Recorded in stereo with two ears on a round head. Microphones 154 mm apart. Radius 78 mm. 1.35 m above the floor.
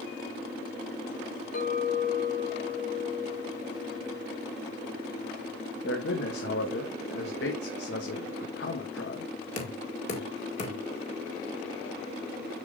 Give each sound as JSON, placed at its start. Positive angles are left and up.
{"t": 1.5, "sound": "a clink", "side_deg": 50, "distance_m": 3.0}
{"t": 5.8, "sound": "a man speaking", "side_deg": 70, "distance_m": 1.6}
{"t": 9.6, "sound": "knocking", "side_deg": 45, "distance_m": 1.9}